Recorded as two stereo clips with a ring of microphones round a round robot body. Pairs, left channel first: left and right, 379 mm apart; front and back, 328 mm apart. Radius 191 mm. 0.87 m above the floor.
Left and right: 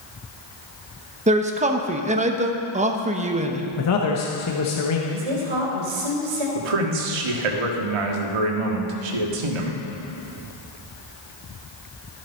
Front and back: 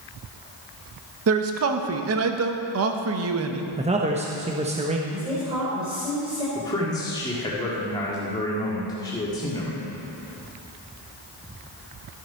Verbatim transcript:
There's coffee, and I don't offer you any. With others, she was serene. The prince she had recognized the very moment she had seen him.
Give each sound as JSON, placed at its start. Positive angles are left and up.
{"t": 1.3, "sound": "a man speaking", "azimuth_deg": -155, "distance_m": 0.9}
{"t": 3.8, "sound": "a man speaking", "azimuth_deg": 115, "distance_m": 1.1}
{"t": 5.1, "sound": "a woman speaking", "azimuth_deg": -105, "distance_m": 3.5}
{"t": 6.5, "sound": "a man speaking", "azimuth_deg": -80, "distance_m": 1.7}